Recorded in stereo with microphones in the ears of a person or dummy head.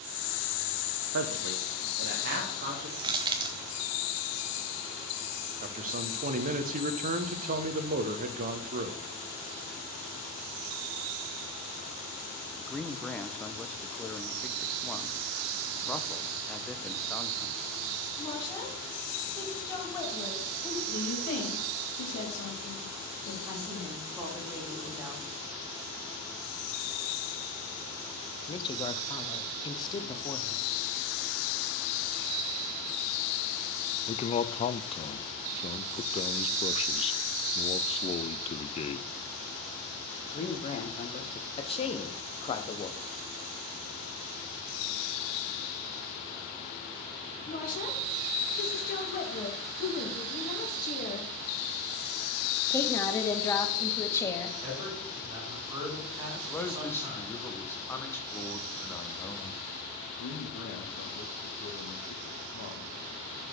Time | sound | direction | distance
1.1 | a man speaking | 65° right (ahead or behind) | 0.6 m
3.0 | crushing | 20° right (ahead or behind) | 0.6 m
5.6 | a man speaking | 40° right (ahead or behind) | 1.0 m
12.6 | a man speaking | 10° left (ahead or behind) | 1.0 m
18.2 | a woman speaking | 15° left (ahead or behind) | 3.5 m
20.9 | a woman speaking | 60° left (ahead or behind) | 3.5 m
23.5 | a woman speaking | 10° right (ahead or behind) | 4 m
28.5 | a woman speaking | 25° left (ahead or behind) | 0.8 m
34.1 | a man speaking | 35° left (ahead or behind) | 0.6 m
40.2 | a man speaking | 40° left (ahead or behind) | 1.6 m
41.6 | a man speaking | 35° left (ahead or behind) | 1.3 m
47.5 | a woman speaking | 45° left (ahead or behind) | 2.0 m
52.7 | a woman speaking | 10° left (ahead or behind) | 1.8 m
54.6 | a man speaking | 20° right (ahead or behind) | 6.5 m
56.4 | a man speaking | 15° left (ahead or behind) | 1.6 m
60.1 | a man speaking | 85° left | 2 m